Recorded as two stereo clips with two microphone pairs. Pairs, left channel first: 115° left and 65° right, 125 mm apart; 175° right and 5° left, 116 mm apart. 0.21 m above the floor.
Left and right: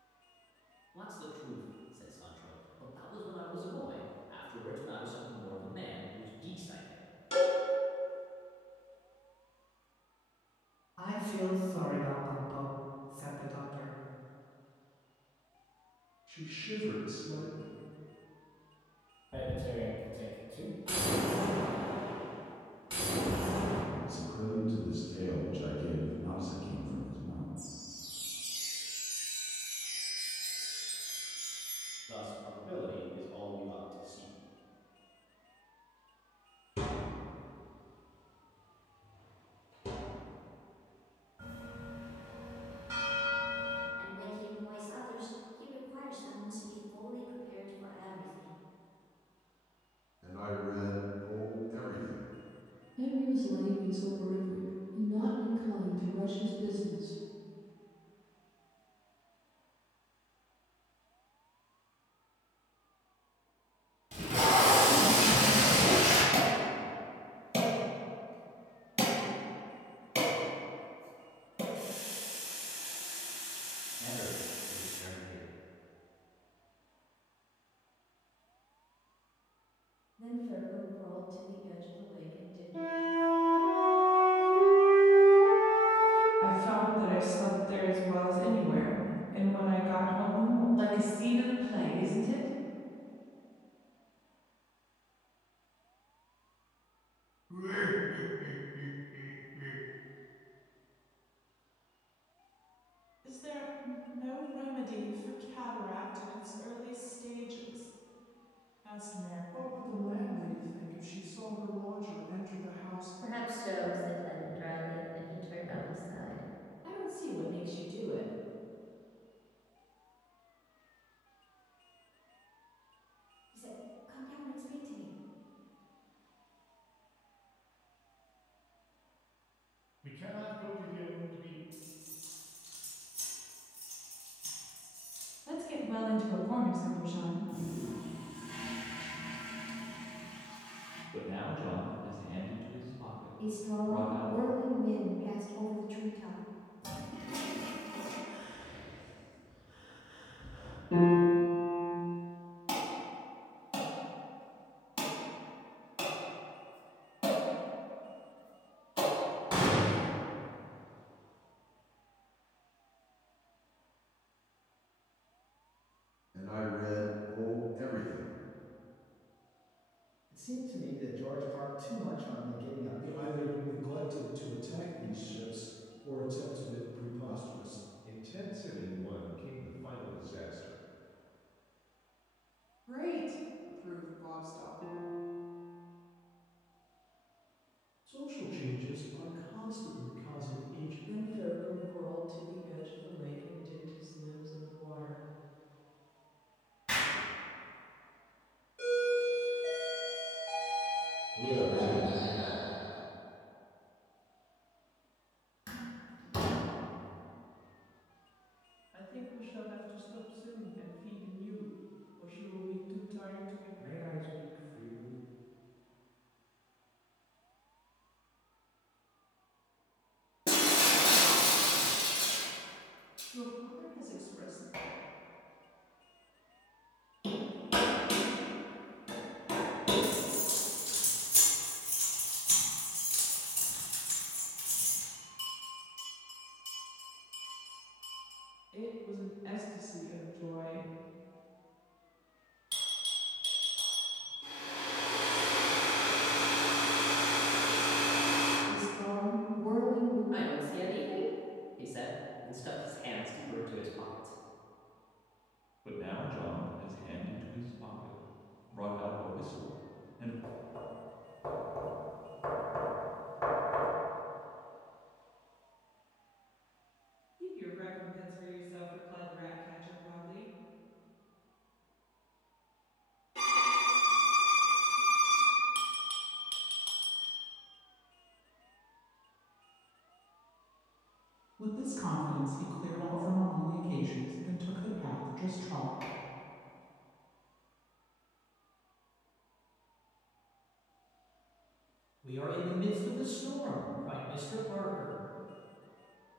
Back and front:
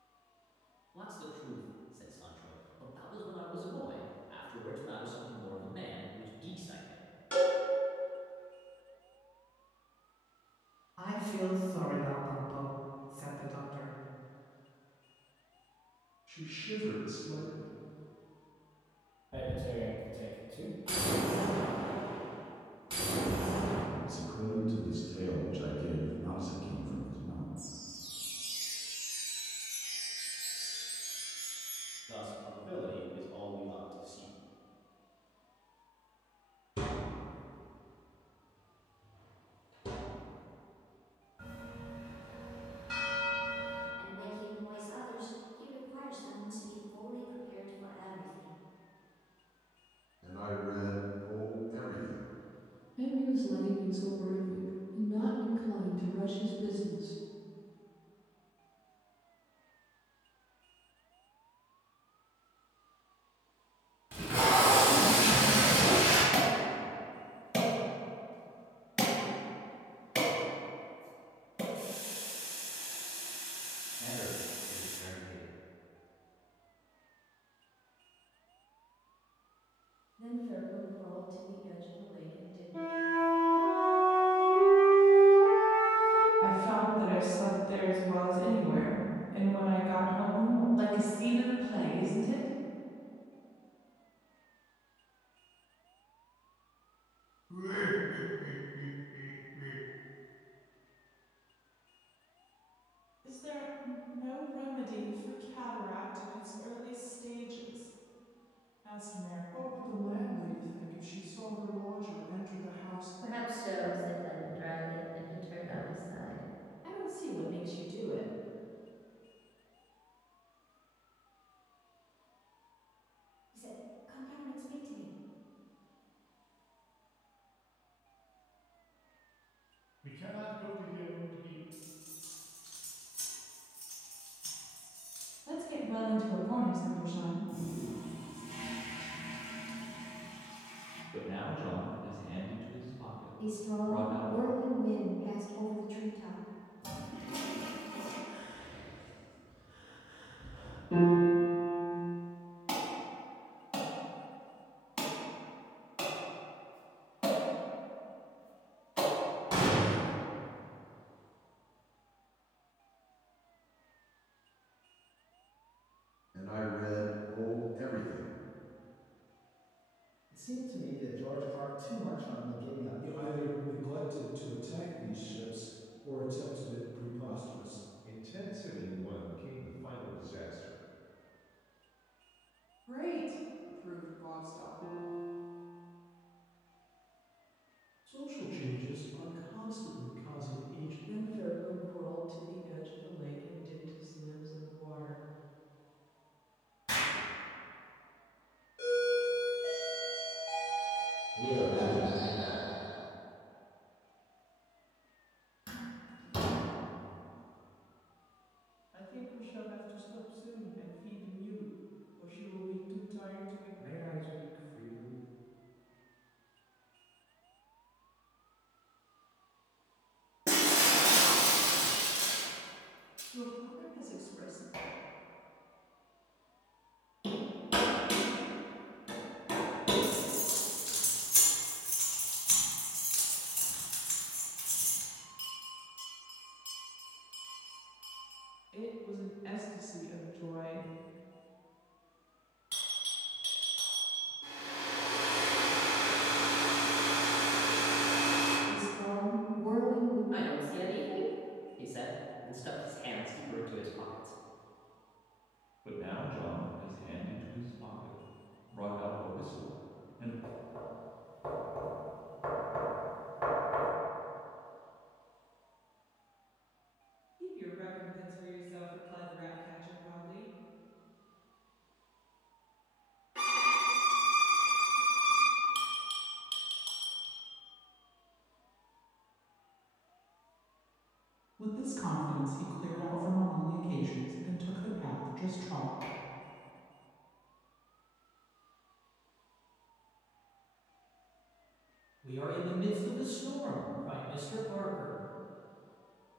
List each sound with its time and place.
0.9 s a man speaking: 105° left, 1.0 m
7.3 s a cowbell: 110° left, 1.1 m
11.0 s a man speaking: 85° left, 1.3 m
16.3 s a woman speaking: 90° right, 1.7 m
19.3 s tearing paper: 10° right, 1.5 m
20.9 s an explosion: 25° right, 0.7 m
23.9 s a man speaking: 95° left, 2.0 m
27.6 s a chime: 110° right, 1.4 m
32.1 s a man speaking: 95° left, 1.3 m
36.8 s a thud: 145° left, 1.2 m
41.4 s a bell: 85° right, 1.5 m
44.0 s a woman speaking: 40° right, 1.8 m
50.2 s a man speaking: 25° right, 1.3 m
53.0 s a woman speaking: 110° right, 1.5 m
64.1 s tape being pulled: 65° right, 1.3 m
66.3 s an alarm: 85° right, 1.6 m
71.7 s a running tap: 155° right, 1.0 m
74.0 s a man speaking: 155° left, 1.4 m
80.2 s a woman speaking: 100° left, 1.2 m
82.7 s a flute: 60° right, 0.8 m
86.4 s a woman speaking: 70° left, 1.3 m
90.8 s a woman speaking: 25° right, 1.7 m
97.5 s laughter: 140° right, 1.3 m
103.2 s a woman speaking: 155° right, 1.5 m
109.5 s a woman speaking: 25° right, 2.0 m
113.2 s a woman speaking: 65° left, 1.0 m
116.8 s a woman speaking: 80° right, 1.4 m
123.5 s a woman speaking: 90° right, 1.8 m
130.0 s a man speaking: 135° right, 1.3 m
131.7 s keys jangling: 90° right, 1.6 m
135.5 s a woman speaking: 25° left, 1.3 m
137.5 s a toilet flushing: 170° right, 0.6 m
141.1 s a man speaking: 70° right, 1.5 m
143.4 s a woman speaking: 160° left, 1.1 m
146.8 s a toilet flushing: 155° left, 0.8 m
148.3 s whispering: 40° left, 1.0 m
150.9 s a piano: 145° left, 1.7 m
152.7 s an alarm: 105° left, 0.9 m
159.5 s a gunshot: 25° right, 0.9 m
166.3 s a man speaking: 70° right, 1.2 m
170.3 s a man speaking: 10° left, 1.7 m
173.0 s a man speaking: 75° left, 1.6 m
178.0 s a man speaking: 100° left, 1.8 m
182.9 s a woman speaking: 135° left, 1.3 m
184.8 s a piano: 35° left, 1.6 m
188.1 s a man speaking: 105° left, 1.7 m
191.1 s a woman speaking: 100° right, 1.5 m
196.9 s an explosion: 175° right, 0.7 m
198.8 s a doorbell: 160° left, 1.5 m
205.7 s a door slam: 155° left, 1.2 m
208.9 s a woman speaking: 170° left, 1.0 m
213.8 s a man speaking: 50° right, 1.5 m
220.5 s breaking glass: 70° left, 0.9 m
223.3 s a woman speaking: 150° left, 1.3 m
224.7 s dishes clattering: 130° right, 1.1 m
227.2 s hammering: 145° left, 1.8 m
230.0 s keys jangling: 85° right, 1.4 m
235.1 s a bell: 55° right, 1.0 m
238.7 s a woman speaking: 70° right, 1.0 m
242.7 s a bell: 60° right, 1.9 m
244.4 s a hair dryer: 130° left, 1.8 m
248.7 s a woman speaking: 90° left, 1.1 m
250.3 s a woman speaking: 135° left, 1.1 m
255.8 s a man speaking: 40° left, 1.0 m
260.4 s knocking: 70° left, 1.0 m
267.4 s a woman speaking: 60° left, 1.3 m
273.4 s a violin: 80° left, 1.0 m
275.8 s a bell: 5° left, 0.7 m
281.6 s a woman speaking: 90° right, 1.1 m
286.0 s dishes clattering: 155° right, 0.9 m
292.2 s a man speaking: 55° left, 1.1 m